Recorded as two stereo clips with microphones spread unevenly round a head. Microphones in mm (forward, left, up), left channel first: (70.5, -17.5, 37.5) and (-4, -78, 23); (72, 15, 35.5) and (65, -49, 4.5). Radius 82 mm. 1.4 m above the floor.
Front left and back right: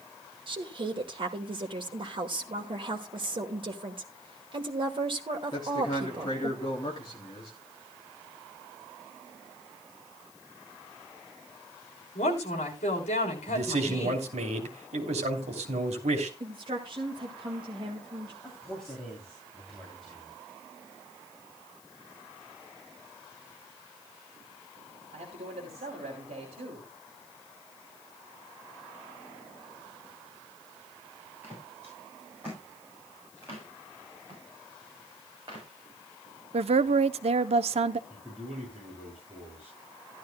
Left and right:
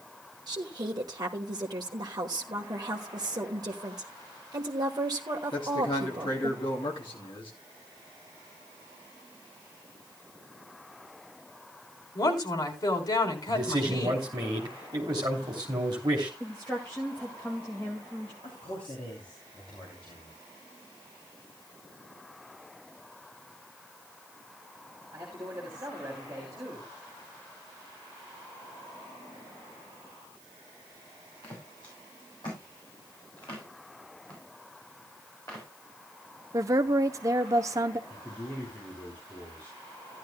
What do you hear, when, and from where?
0.5 s a woman speaking: 110° right, 1.3 m
5.5 s a man speaking: 105° left, 3 m
12.2 s a woman speaking: 70° left, 4 m
13.5 s a man speaking: 145° right, 2.5 m
16.4 s a woman speaking: 165° left, 1.7 m
18.4 s a man speaking: 125° left, 3 m
25.1 s a man speaking: 160° right, 3 m
31.4 s footsteps: 140° left, 9 m; by 35.7 s 150° left, 6.5 m
36.5 s a woman speaking: 140° right, 0.6 m
38.1 s a man speaking: 140° left, 8 m